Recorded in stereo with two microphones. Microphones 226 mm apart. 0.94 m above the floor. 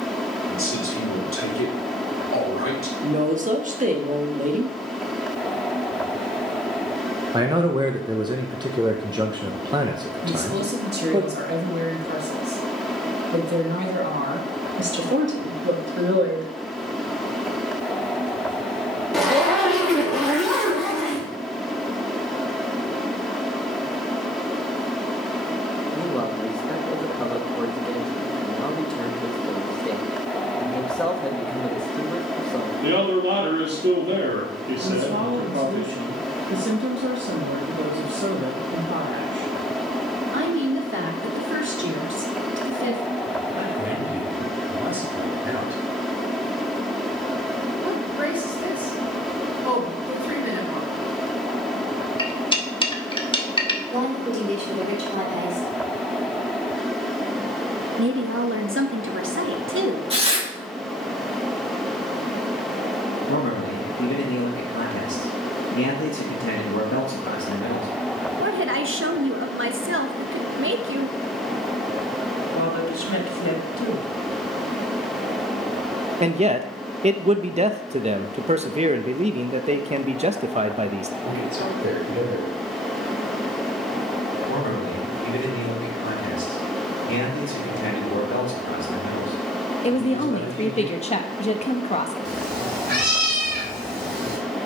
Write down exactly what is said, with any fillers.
And since he will take it, all right. No such thing, old lady. I am not aware that there was any particular conjunction of planets at the time. Explosive materials but, are everywhere in parcels. But there neither are. Mister Thornton looked familiar. Meanwhile, the respect of the public towards the entity had now returned to its former state, and himself had become a distinguished persona. The other ladder is still there, he said. In swallowed pollution, the symptoms are similar to those of soda and potash. I mean the fact that the first years, the fifth, must play out. What race is this? Oh, the three-minute mark. Why putting the issue of rich eyes? Maybe I'll learn something to recite too. Normally, even in the Olympic contest, the athletes who contended were belts across their medals. What had I shown you of myself that could make you? Well, the Schmidt fled too. And yet, it would be death to them to persevere in believing that they can be justified by these things. Okay, it's out there together. Formerly, even in the Olympic contest, the athletes who contended wore belts across their medals. It was the only three-figure check which had come across it.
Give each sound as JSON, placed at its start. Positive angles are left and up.
{"t": 0.5, "sound": "a man speaking", "side_deg": 70, "distance_m": 2.5}
{"t": 3.0, "sound": "a woman speaking", "side_deg": -35, "distance_m": 1.2}
{"t": 7.3, "sound": "a man speaking", "side_deg": -20, "distance_m": 0.8}
{"t": 10.2, "sound": "a man speaking", "side_deg": -45, "distance_m": 1.7}
{"t": 14.8, "sound": "a woman speaking", "side_deg": -55, "distance_m": 1.8}
{"t": 19.1, "sound": "a zipper", "side_deg": 0, "distance_m": 1.8}
{"t": 25.9, "sound": "a man speaking", "side_deg": 5, "distance_m": 1.3}
{"t": 32.8, "sound": "a man speaking", "side_deg": -50, "distance_m": 1.5}
{"t": 34.8, "sound": "a woman speaking", "side_deg": -55, "distance_m": 1.2}
{"t": 40.3, "sound": "a woman speaking", "side_deg": -60, "distance_m": 1.8}
{"t": 43.5, "sound": "a man speaking", "side_deg": -10, "distance_m": 1.8}
{"t": 47.8, "sound": "a woman speaking", "side_deg": -5, "distance_m": 3.0}
{"t": 52.2, "sound": "cutlery clinking", "side_deg": 25, "distance_m": 1.0}
{"t": 53.9, "sound": "a woman speaking", "side_deg": -30, "distance_m": 2.5}
{"t": 58.0, "sound": "a woman speaking", "side_deg": -60, "distance_m": 1.2}
{"t": 60.1, "sound": "tearing paper", "side_deg": -25, "distance_m": 1.7}
{"t": 63.3, "sound": "a man speaking", "side_deg": 65, "distance_m": 1.3}
{"t": 68.4, "sound": "a woman speaking", "side_deg": -60, "distance_m": 0.8}
{"t": 72.5, "sound": "a woman speaking", "side_deg": 75, "distance_m": 2.0}
{"t": 76.2, "sound": "a man speaking", "side_deg": -30, "distance_m": 0.6}
{"t": 81.2, "sound": "a man speaking", "side_deg": -75, "distance_m": 3.0}
{"t": 84.5, "sound": "a man speaking", "side_deg": 55, "distance_m": 2.5}
{"t": 89.8, "sound": "a woman speaking", "side_deg": 30, "distance_m": 0.8}
{"t": 92.2, "sound": "a cat meowing", "side_deg": -45, "distance_m": 1.7}